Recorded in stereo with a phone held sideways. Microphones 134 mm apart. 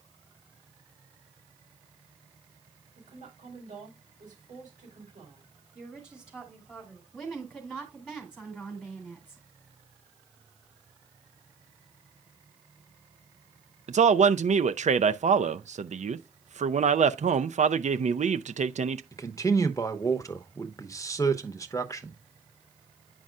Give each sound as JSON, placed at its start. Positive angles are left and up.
{"t": 3.0, "sound": "a woman speaking", "side_deg": -80, "distance_m": 4.5}
{"t": 5.8, "sound": "a woman speaking", "side_deg": -5, "distance_m": 2.5}
{"t": 7.1, "sound": "a woman speaking", "side_deg": -5, "distance_m": 3.0}
{"t": 13.9, "sound": "a man speaking", "side_deg": -65, "distance_m": 0.5}
{"t": 19.1, "sound": "a man speaking", "side_deg": 25, "distance_m": 0.8}